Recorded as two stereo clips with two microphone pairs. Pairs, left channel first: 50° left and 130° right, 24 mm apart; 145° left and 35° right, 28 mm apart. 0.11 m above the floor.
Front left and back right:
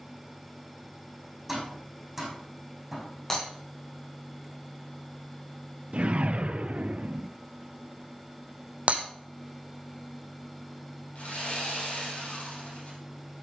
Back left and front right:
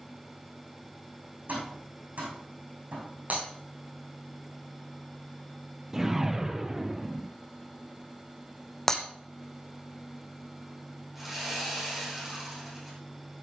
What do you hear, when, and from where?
1.5 s tapping: 45° right, 5 m
3.3 s breaking glass: 15° right, 5.5 m
5.9 s a whoosh: 110° right, 0.7 m
8.9 s breaking glass: 140° right, 1.4 m
11.2 s sawing: 45° left, 4.5 m